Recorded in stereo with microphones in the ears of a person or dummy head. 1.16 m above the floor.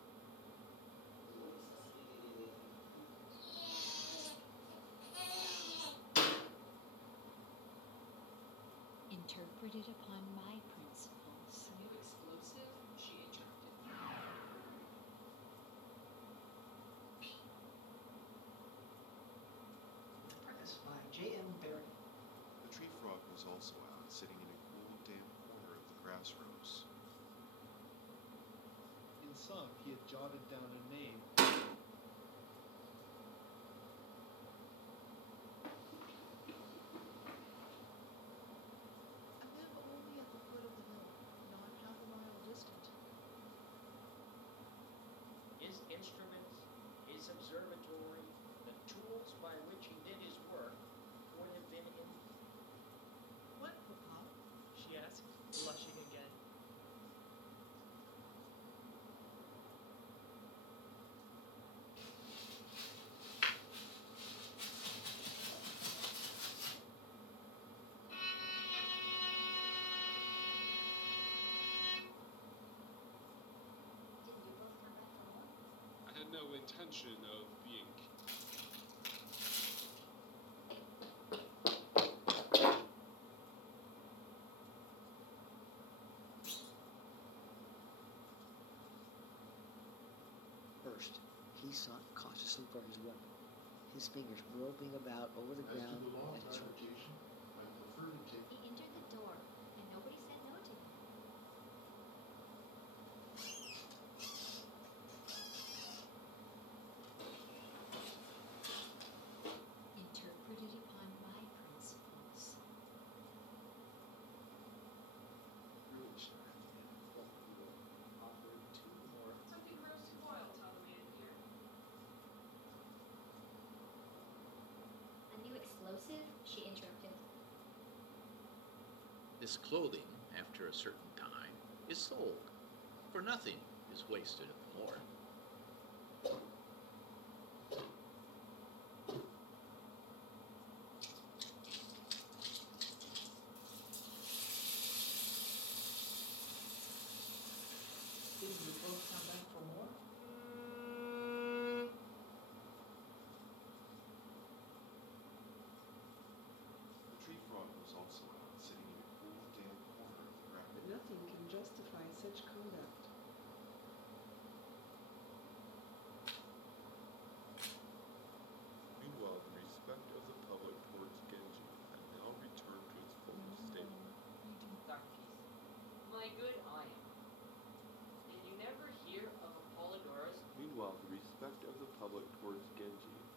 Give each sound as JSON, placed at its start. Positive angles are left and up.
{"t": 1.2, "sound": "a man speaking", "side_deg": 85, "distance_m": 3.5}
{"t": 3.3, "sound": "a baby crying", "side_deg": 80, "distance_m": 7.5}
{"t": 6.2, "sound": "a door slam", "side_deg": 45, "distance_m": 2.0}
{"t": 9.1, "sound": "a woman speaking", "side_deg": 35, "distance_m": 0.6}
{"t": 11.6, "sound": "a woman speaking", "side_deg": 60, "distance_m": 5.0}
{"t": 13.8, "sound": "a whoosh", "side_deg": 75, "distance_m": 1.2}
{"t": 17.2, "sound": "whispering", "side_deg": 70, "distance_m": 7.0}
{"t": 20.2, "sound": "a man speaking", "side_deg": 60, "distance_m": 6.0}
{"t": 22.6, "sound": "a man speaking", "side_deg": 70, "distance_m": 0.8}
{"t": 29.2, "sound": "a man speaking", "side_deg": 30, "distance_m": 1.0}
{"t": 31.4, "sound": "a door slam", "side_deg": -45, "distance_m": 0.5}
{"t": 35.6, "sound": "running footsteps", "side_deg": 40, "distance_m": 3.0}
{"t": 39.4, "sound": "a woman speaking", "side_deg": 75, "distance_m": 1.7}
{"t": 45.6, "sound": "a man speaking", "side_deg": 45, "distance_m": 1.2}
{"t": 53.6, "sound": "a woman speaking", "side_deg": 70, "distance_m": 1.5}
{"t": 55.5, "sound": "a chime", "side_deg": 75, "distance_m": 4.0}
{"t": 62.0, "sound": "footsteps", "side_deg": 60, "distance_m": 6.5}
{"t": 68.1, "sound": "a violin", "side_deg": 40, "distance_m": 2.5}
{"t": 74.2, "sound": "a woman speaking", "side_deg": 70, "distance_m": 6.0}
{"t": 76.1, "sound": "a man speaking", "side_deg": 0, "distance_m": 1.3}
{"t": 78.2, "sound": "a crack", "side_deg": 70, "distance_m": 4.0}
{"t": 80.7, "sound": "running footsteps", "side_deg": 65, "distance_m": 3.0}
{"t": 86.4, "sound": "a clunk", "side_deg": 70, "distance_m": 1.4}
{"t": 90.8, "sound": "a man speaking", "side_deg": 15, "distance_m": 0.8}
{"t": 95.7, "sound": "a man speaking", "side_deg": 80, "distance_m": 3.5}
{"t": 98.5, "sound": "a woman speaking", "side_deg": 60, "distance_m": 1.7}
{"t": 103.0, "sound": "a squeak", "side_deg": 80, "distance_m": 3.5}
{"t": 107.2, "sound": "footsteps", "side_deg": 55, "distance_m": 3.0}
{"t": 110.0, "sound": "a woman speaking", "side_deg": 75, "distance_m": 2.5}
{"t": 115.9, "sound": "a man speaking", "side_deg": 70, "distance_m": 4.0}
{"t": 119.5, "sound": "a woman speaking", "side_deg": 70, "distance_m": 5.5}
{"t": 125.3, "sound": "a woman speaking", "side_deg": 0, "distance_m": 2.5}
{"t": 129.4, "sound": "a man speaking", "side_deg": -60, "distance_m": 0.5}
{"t": 134.9, "sound": "a whoosh", "side_deg": 35, "distance_m": 3.5}
{"t": 141.0, "sound": "running footsteps", "side_deg": 15, "distance_m": 1.9}
{"t": 143.6, "sound": "a running tap", "side_deg": 85, "distance_m": 4.0}
{"t": 148.4, "sound": "a woman speaking", "side_deg": 30, "distance_m": 3.5}
{"t": 150.2, "sound": "a violin", "side_deg": 45, "distance_m": 1.4}
{"t": 157.1, "sound": "a man speaking", "side_deg": 40, "distance_m": 2.0}
{"t": 160.7, "sound": "a woman speaking", "side_deg": 70, "distance_m": 1.2}
{"t": 166.2, "sound": "a camera shutter", "side_deg": 20, "distance_m": 1.6}
{"t": 169.0, "sound": "a man speaking", "side_deg": -60, "distance_m": 0.6}
{"t": 173.3, "sound": "a woman speaking", "side_deg": 20, "distance_m": 1.1}
{"t": 174.9, "sound": "a man speaking", "side_deg": 85, "distance_m": 4.0}
{"t": 180.5, "sound": "a man speaking", "side_deg": 10, "distance_m": 0.6}